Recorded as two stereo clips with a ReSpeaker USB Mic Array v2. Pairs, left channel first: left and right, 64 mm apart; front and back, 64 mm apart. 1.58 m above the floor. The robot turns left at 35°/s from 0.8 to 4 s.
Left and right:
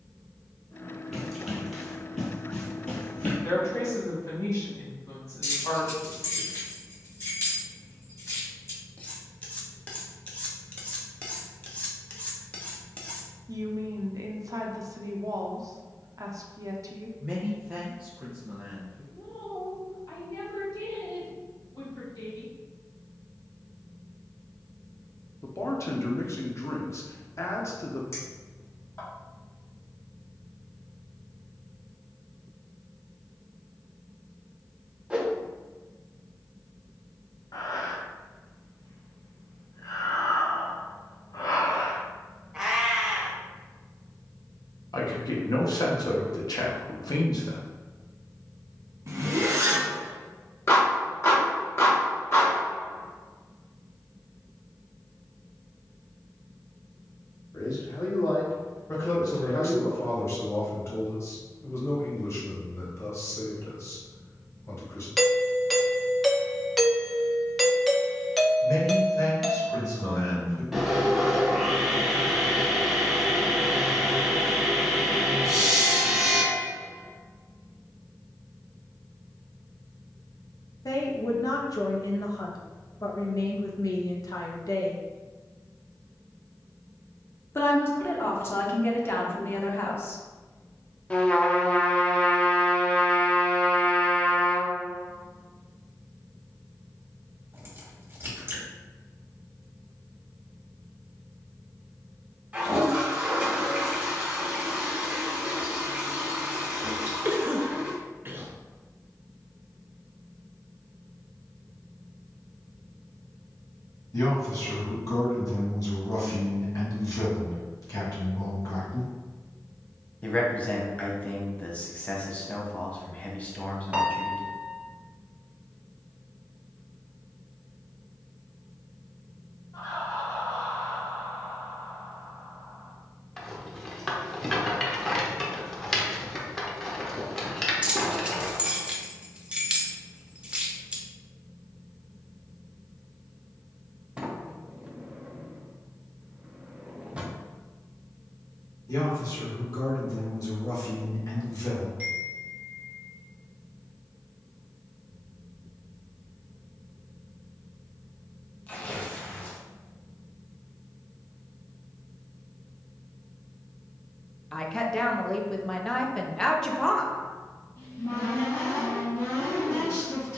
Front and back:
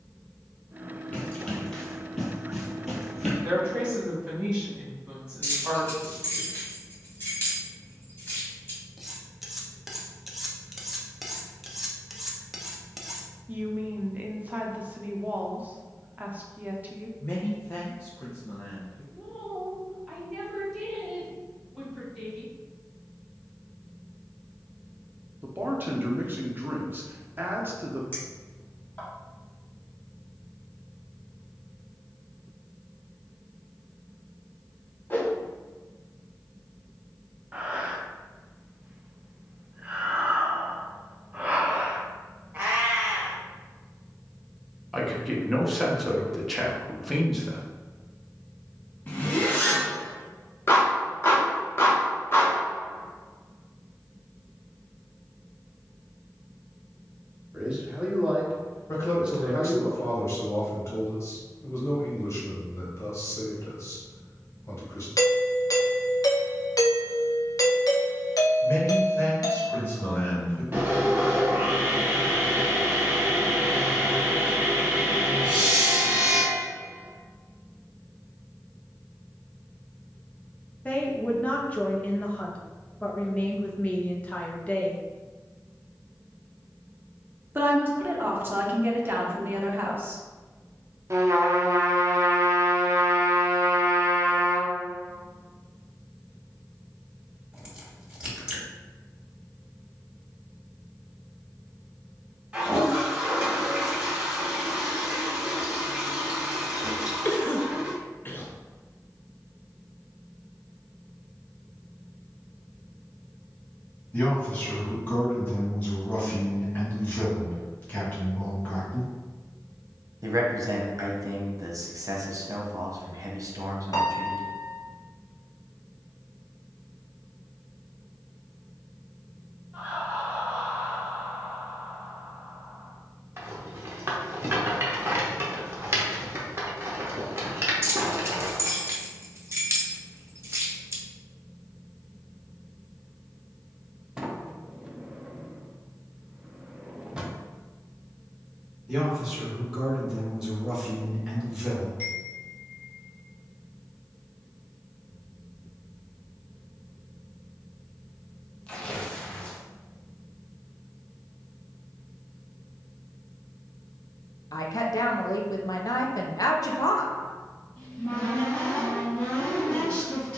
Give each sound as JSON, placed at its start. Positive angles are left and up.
{"t": 1.1, "sound": "running footsteps", "azimuth_deg": 5, "distance_m": 1.7}
{"t": 3.4, "sound": "a woman speaking", "azimuth_deg": 125, "distance_m": 1.9}
{"t": 5.4, "sound": "keys jangling", "azimuth_deg": 55, "distance_m": 1.8}
{"t": 9.0, "sound": "cutlery clinking", "azimuth_deg": 95, "distance_m": 0.7}
{"t": 13.5, "sound": "a woman speaking", "azimuth_deg": -115, "distance_m": 0.7}
{"t": 17.2, "sound": "a man speaking", "azimuth_deg": -35, "distance_m": 0.7}
{"t": 19.1, "sound": "a woman speaking", "azimuth_deg": 95, "distance_m": 1.6}
{"t": 25.4, "sound": "a man speaking", "azimuth_deg": 125, "distance_m": 0.8}
{"t": 28.1, "sound": "a clink", "azimuth_deg": 60, "distance_m": 1.9}
{"t": 35.1, "sound": "a whoosh", "azimuth_deg": -30, "distance_m": 0.7}
{"t": 37.5, "sound": "breathing", "azimuth_deg": 110, "distance_m": 0.6}
{"t": 42.5, "sound": "a cat meowing", "azimuth_deg": -165, "distance_m": 1.4}
{"t": 44.9, "sound": "a man speaking", "azimuth_deg": 90, "distance_m": 0.9}
{"t": 49.1, "sound": "a zipper", "azimuth_deg": -60, "distance_m": 0.9}
{"t": 50.7, "sound": "a clap", "azimuth_deg": 50, "distance_m": 1.2}
{"t": 57.5, "sound": "a man speaking", "azimuth_deg": 105, "distance_m": 1.2}
{"t": 58.9, "sound": "a man speaking", "azimuth_deg": 45, "distance_m": 1.4}
{"t": 65.2, "sound": "a doorbell", "azimuth_deg": 0, "distance_m": 0.6}
{"t": 68.6, "sound": "a man speaking", "azimuth_deg": 60, "distance_m": 1.6}
{"t": 70.7, "sound": "sawing", "azimuth_deg": -175, "distance_m": 1.3}
{"t": 75.4, "sound": "a hiss", "azimuth_deg": -110, "distance_m": 1.1}
{"t": 80.8, "sound": "a woman speaking", "azimuth_deg": 70, "distance_m": 0.9}
{"t": 87.5, "sound": "a woman speaking", "azimuth_deg": 130, "distance_m": 0.8}
{"t": 91.1, "sound": "a trumpet", "azimuth_deg": 155, "distance_m": 0.6}
{"t": 97.5, "sound": "a crack", "azimuth_deg": -110, "distance_m": 1.2}
{"t": 102.5, "sound": "a toilet flushing", "azimuth_deg": -130, "distance_m": 1.5}
{"t": 107.2, "sound": "a cough", "azimuth_deg": -45, "distance_m": 0.6}
{"t": 114.1, "sound": "a man speaking", "azimuth_deg": 60, "distance_m": 1.9}
{"t": 120.2, "sound": "a man speaking", "azimuth_deg": 155, "distance_m": 0.9}
{"t": 123.9, "sound": "a piano", "azimuth_deg": -25, "distance_m": 0.7}
{"t": 129.7, "sound": "laughter", "azimuth_deg": 115, "distance_m": 1.1}
{"t": 133.4, "sound": "a rattle", "azimuth_deg": 165, "distance_m": 0.8}
{"t": 137.8, "sound": "keys jangling", "azimuth_deg": -155, "distance_m": 0.7}
{"t": 144.2, "sound": "a sliding door", "azimuth_deg": -130, "distance_m": 0.6}
{"t": 148.9, "sound": "a man speaking", "azimuth_deg": 100, "distance_m": 1.8}
{"t": 152.0, "sound": "a chime", "azimuth_deg": -140, "distance_m": 1.1}
{"t": 158.7, "sound": "tearing paper", "azimuth_deg": 55, "distance_m": 0.7}
{"t": 164.5, "sound": "a woman speaking", "azimuth_deg": 10, "distance_m": 0.6}
{"t": 167.8, "sound": "a cupboard door", "azimuth_deg": 60, "distance_m": 1.4}